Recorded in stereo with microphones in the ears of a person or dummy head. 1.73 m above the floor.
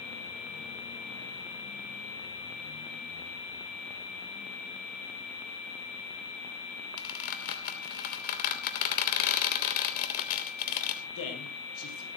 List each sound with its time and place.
7.0 s a squeak: 50° left (ahead or behind), 3 m
11.2 s a man speaking: 75° left (ahead or behind), 7 m